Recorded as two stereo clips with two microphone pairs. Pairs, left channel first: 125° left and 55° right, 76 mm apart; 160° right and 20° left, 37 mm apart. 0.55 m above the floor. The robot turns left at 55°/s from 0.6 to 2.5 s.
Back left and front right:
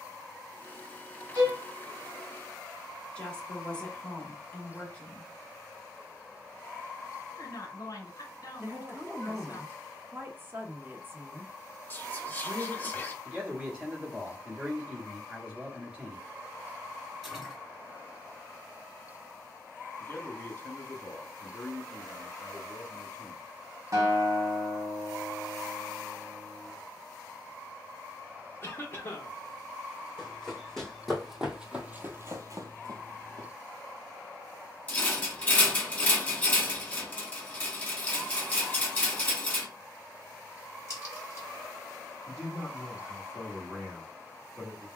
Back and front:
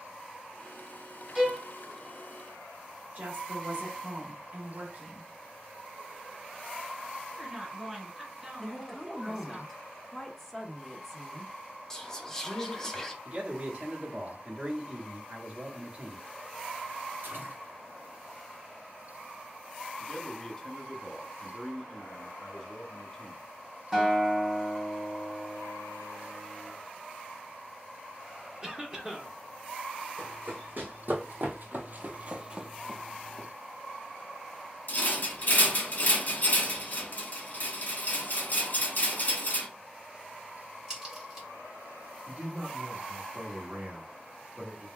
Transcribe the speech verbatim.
Jasper was at home and working. You're not going to cut down. There had come a moment, quite suddenly it seemed. Together we attended the ball, and during the evening I was well entertained. Together we attended the ball, and during the evening I was well entertained. I did not know how far we ran, but it was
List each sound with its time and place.
1.4 s a violin: 60° right, 1.1 m; by 1.6 s 75° right, 1.1 m
3.1 s a woman speaking: 50° left, 1.6 m
7.3 s a woman speaking: 90° left, 2 m
8.6 s a woman speaking: 85° right, 0.8 m
11.9 s whispering: 140° left, 0.7 m
13.2 s a man speaking: 5° left, 1.1 m
17.2 s a splash: 30° left, 1.7 m
20.0 s a man speaking: 135° left, 0.7 m
23.9 s a guitar: 50° right, 1.5 m
28.6 s a cough: 75° left, 1.8 m
30.2 s running footsteps: 45° left, 1.8 m; by 33.5 s 85° right, 1.1 m
34.9 s a rattle: 170° right, 1.4 m
40.9 s a crack: 90° left, 1.6 m
42.3 s a man speaking: 45° left, 1.2 m